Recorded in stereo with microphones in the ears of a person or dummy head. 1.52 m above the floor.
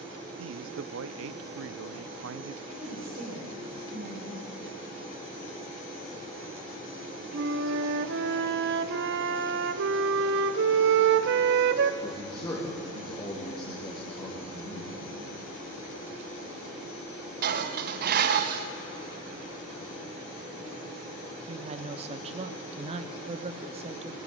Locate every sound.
0.4 s a man speaking: 80° right, 0.7 m
2.6 s a woman speaking: 40° right (ahead or behind), 5.5 m
7.3 s a flute: 70° right (ahead or behind), 1.0 m
12.0 s a man speaking: 20° left (ahead or behind), 3 m
17.4 s dishes clattering: 55° right (ahead or behind), 1.2 m
21.5 s a woman speaking: 35° right (ahead or behind), 1.0 m